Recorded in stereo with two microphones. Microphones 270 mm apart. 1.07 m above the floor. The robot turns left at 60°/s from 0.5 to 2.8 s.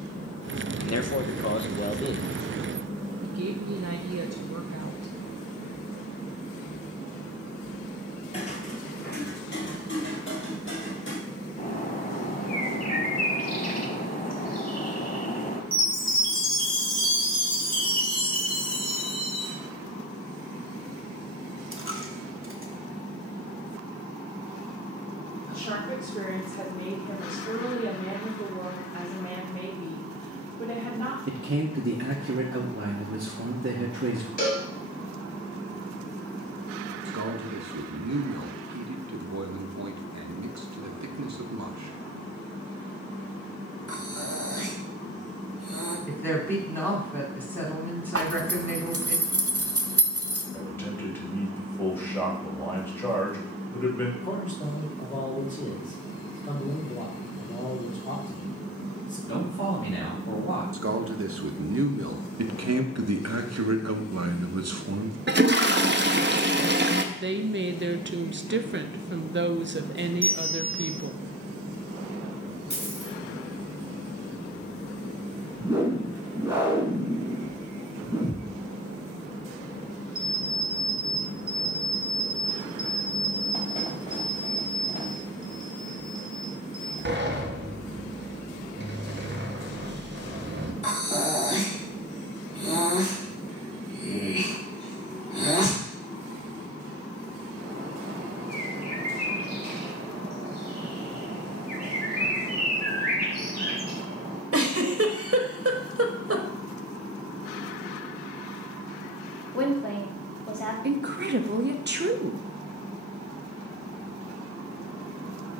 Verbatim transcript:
and therefore the cause of well-being. He gave me an idea to work out. Sharp experience had made him as thoroughly a man of the world as a man may be, but it had not... It came to the accurate outline of his form they had traced. Scald this with new milk heated to boiling point and mixed to the thickness of mush. If they're beaten off at the settlements, I reckon they will fit. I attempted to meet the full shock of the lion's charge. Would have been cornerstone of always is, stumbling block of all which ought to be. So don't follow me now, or what? Scald to this with new milk. It came to the accurate outline of its form. They made their tombs different from those of any other people. Gwynplaine, was that incredible yet true?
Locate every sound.
0.8 s a man speaking: 100° left, 0.6 m; by 2.3 s 10° left, 0.6 m
3.2 s a woman speaking: 65° right (ahead or behind), 0.5 m
8.3 s footsteps: 25° left (ahead or behind), 1.2 m; by 11.2 s 45° left (ahead or behind), 2.5 m
11.6 s a bird: 30° left (ahead or behind), 1.1 m
15.7 s a chime: 35° left (ahead or behind), 3 m
21.7 s a dropped coin: 50° right (ahead or behind), 0.9 m
25.5 s a woman speaking: 30° left (ahead or behind), 3 m
31.3 s a man speaking: 50° right (ahead or behind), 0.9 m
34.4 s a cowbell: 35° left (ahead or behind), 2 m
37.0 s a man speaking: 85° right, 0.7 m
43.9 s breathing: 60° left (ahead or behind), 1.6 m
46.1 s a woman speaking: 5° left (ahead or behind), 2.5 m
48.1 s a zipper: 60° right (ahead or behind), 0.7 m
50.5 s a man speaking: 10° left (ahead or behind), 2 m
54.2 s a man speaking: 25° left (ahead or behind), 2.5 m
59.3 s a man speaking: 45° left (ahead or behind), 3 m
60.7 s a man speaking: 55° right (ahead or behind), 0.7 m
62.4 s a man speaking: 70° right (ahead or behind), 0.7 m
65.3 s a toilet flushing: 40° right (ahead or behind), 0.6 m
67.1 s a woman speaking: 45° right (ahead or behind), 0.5 m
70.2 s a bell: 5° left (ahead or behind), 1.5 m
72.7 s a dropped coin: 40° left (ahead or behind), 3 m
75.6 s a whoosh: 10° right (ahead or behind), 1.9 m
80.2 s an alarm clock: 25° left (ahead or behind), 2.5 m
87.0 s a sliding door: 40° right (ahead or behind), 0.9 m
90.8 s breathing: 25° left (ahead or behind), 2.5 m
97.6 s a bird: 70° left (ahead or behind), 2.5 m
104.5 s a giggle: 60° right (ahead or behind), 0.9 m
109.5 s a woman speaking: 5° left (ahead or behind), 1.7 m
110.8 s a woman speaking: 40° right (ahead or behind), 0.7 m